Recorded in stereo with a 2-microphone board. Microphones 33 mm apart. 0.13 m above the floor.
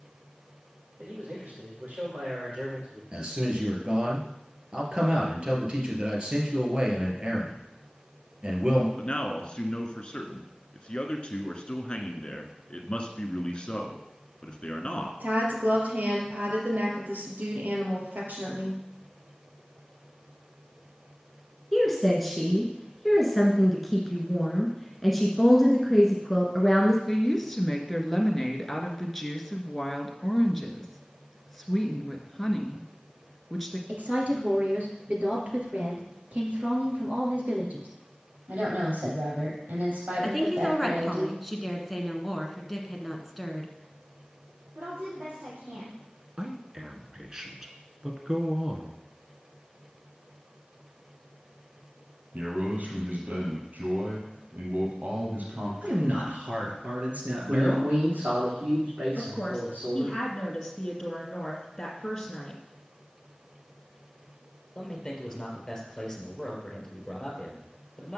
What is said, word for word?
And he was interested. We're shown by our German. As soon as you are gone, I'll come out and tell the teacher that I've sent you away on an errand. And will... But now I'll soon know for certain. If the other two are still hanging there, it must be really so. But if they are not... Tad's gloved hand patted the neck of the subdued animal affectionately. Here, said she, here is something to keep you warm. And she folded the crazy quilt around the... They used to make their lemonade out of the juice of wild oranges, sweetened with honey, which the... Excited warriors, bedaubed with red, came thronging from all these villages. I don't know, said Robert, and in spite of I think he's all right, Polly. She dared say no more, for Dick had not stirred. But I'll do the best I can. I am patient, but go on. He arose from his bed with joy and woke all his confidence. I am not hard-hearted, snapped When the queen saw the huge basin of course, full of silver. He had noticed Theodora North that first night. Let me think it was not the best place in the world for him to be brought up in.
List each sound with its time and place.
1.0 s a man speaking: 60° right (ahead or behind), 5.5 m
3.1 s a man speaking: 30° right (ahead or behind), 2.5 m
9.0 s a man speaking: 35° left (ahead or behind), 1.2 m
15.2 s a woman speaking: 60° right (ahead or behind), 3 m
21.7 s a woman speaking: centre (ahead or behind), 1.4 m
27.1 s a woman speaking: 5° left (ahead or behind), 1.5 m
33.9 s a woman speaking: 55° right (ahead or behind), 2.5 m
38.5 s a woman speaking: 60° right (ahead or behind), 4.5 m
40.2 s a woman speaking: 5° right (ahead or behind), 1.5 m
44.8 s a woman speaking: 75° right (ahead or behind), 4.5 m
46.4 s a man speaking: 20° right (ahead or behind), 1.4 m
52.3 s a man speaking: 50° right (ahead or behind), 3.5 m
55.8 s a man speaking: 50° right (ahead or behind), 3 m
57.5 s a man speaking: 75° right (ahead or behind), 4.5 m
59.1 s a woman speaking: 15° left (ahead or behind), 1.7 m
64.8 s a man speaking: 10° left (ahead or behind), 3 m